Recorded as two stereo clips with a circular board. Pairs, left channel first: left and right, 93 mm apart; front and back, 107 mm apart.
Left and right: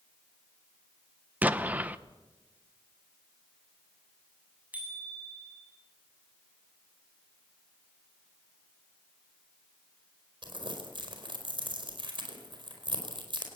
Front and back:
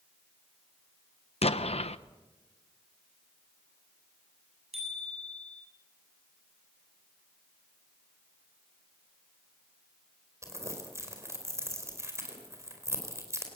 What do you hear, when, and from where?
1.4 s an explosion: 15° right, 0.9 m
4.7 s a bicycle bell: 160° right, 7.5 m
10.4 s crumpling: 120° right, 5 m